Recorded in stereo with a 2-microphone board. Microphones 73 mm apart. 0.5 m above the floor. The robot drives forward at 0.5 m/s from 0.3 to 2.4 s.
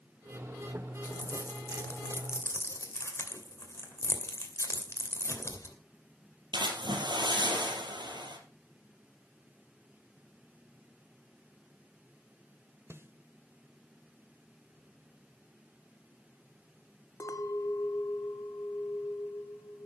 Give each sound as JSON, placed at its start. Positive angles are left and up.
{"t": 1.0, "sound": "crumpling", "side_deg": 30, "distance_m": 3.0}
{"t": 6.5, "sound": "a splash", "side_deg": -75, "distance_m": 3.0}
{"t": 12.9, "sound": "a snare drum", "side_deg": -30, "distance_m": 0.7}
{"t": 17.2, "sound": "a clink", "side_deg": 40, "distance_m": 0.9}